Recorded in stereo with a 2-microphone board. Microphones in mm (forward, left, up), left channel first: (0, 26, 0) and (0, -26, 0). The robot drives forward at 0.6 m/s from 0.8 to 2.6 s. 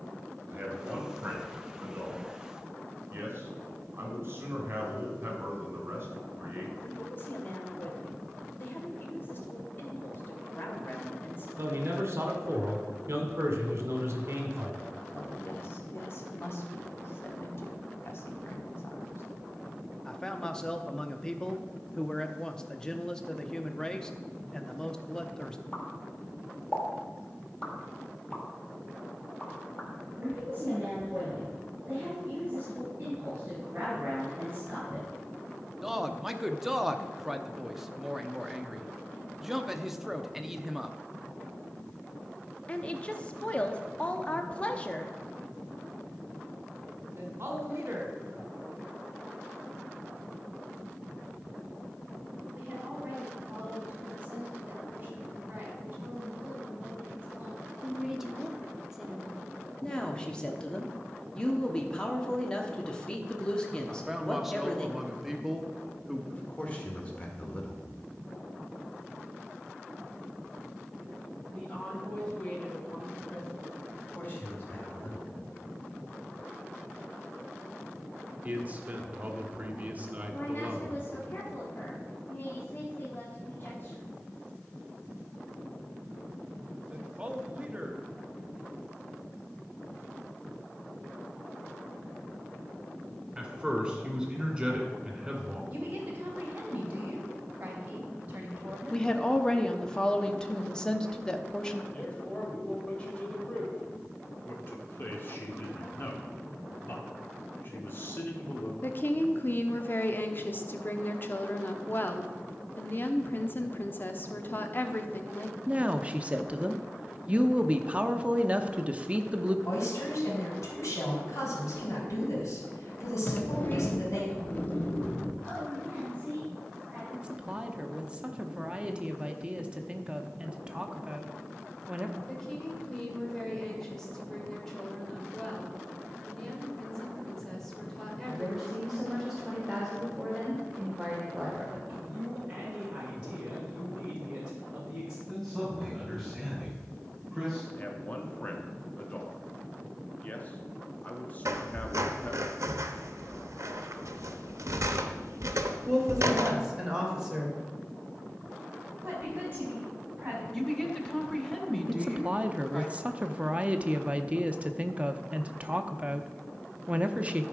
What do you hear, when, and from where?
0.5 s a man speaking: 35° right (ahead or behind), 3.5 m; by 6.7 s 45° right (ahead or behind), 3 m
6.8 s a woman speaking: 45° left (ahead or behind), 2 m
11.6 s a man speaking: 55° right (ahead or behind), 1.9 m
15.1 s a woman speaking: 50° left (ahead or behind), 1.5 m
20.1 s a man speaking: 15° left (ahead or behind), 0.6 m
25.7 s a pop: 25° left (ahead or behind), 2 m
30.2 s a woman speaking: 45° right (ahead or behind), 4.5 m
35.8 s a man speaking: 5° right (ahead or behind), 0.6 m
42.7 s a woman speaking: 25° left (ahead or behind), 0.6 m
47.1 s a man speaking: 55° right (ahead or behind), 2 m
52.5 s a woman speaking: 35° right (ahead or behind), 4 m
57.8 s a woman speaking: 10° right (ahead or behind), 1.2 m
59.8 s a woman speaking: 15° left (ahead or behind), 1.3 m
63.9 s a man speaking: 5° right (ahead or behind), 1.0 m
66.3 s a man speaking: 25° left (ahead or behind), 1.8 m
71.5 s a woman speaking: 15° left (ahead or behind), 3.5 m
73.9 s a man speaking: 35° left (ahead or behind), 3 m
78.4 s a man speaking: 30° right (ahead or behind), 1.2 m
80.3 s a woman speaking: 45° left (ahead or behind), 1.4 m
86.9 s a man speaking: 20° right (ahead or behind), 1.0 m
93.3 s a man speaking: 10° right (ahead or behind), 1.9 m
95.7 s a woman speaking: 30° right (ahead or behind), 1.9 m
98.9 s a woman speaking: 15° left (ahead or behind), 0.7 m
101.9 s a man speaking: 20° left (ahead or behind), 2.5 m
104.5 s a man speaking: 45° left (ahead or behind), 1.9 m
108.8 s a woman speaking: 40° left (ahead or behind), 0.9 m
115.7 s a woman speaking: 25° right (ahead or behind), 0.6 m
119.7 s a woman speaking: 75° left (ahead or behind), 4 m
123.3 s a sliding door: 35° left (ahead or behind), 1.0 m
125.4 s a woman speaking: 40° right (ahead or behind), 5 m
127.1 s a woman speaking: 20° right (ahead or behind), 0.8 m
132.3 s a woman speaking: 10° left (ahead or behind), 2.5 m
138.3 s a woman speaking: 5° right (ahead or behind), 1.6 m
141.9 s a man speaking: 20° right (ahead or behind), 2 m
145.3 s a man speaking: 5° left (ahead or behind), 4 m
147.7 s a man speaking: 30° left (ahead or behind), 0.9 m
151.4 s a squeak: 70° right (ahead or behind), 0.7 m
155.8 s a woman speaking: 15° right (ahead or behind), 2.5 m
159.0 s a woman speaking: 35° right (ahead or behind), 4.5 m
160.5 s a woman speaking: 10° left (ahead or behind), 1.6 m
161.9 s a woman speaking: 25° right (ahead or behind), 0.6 m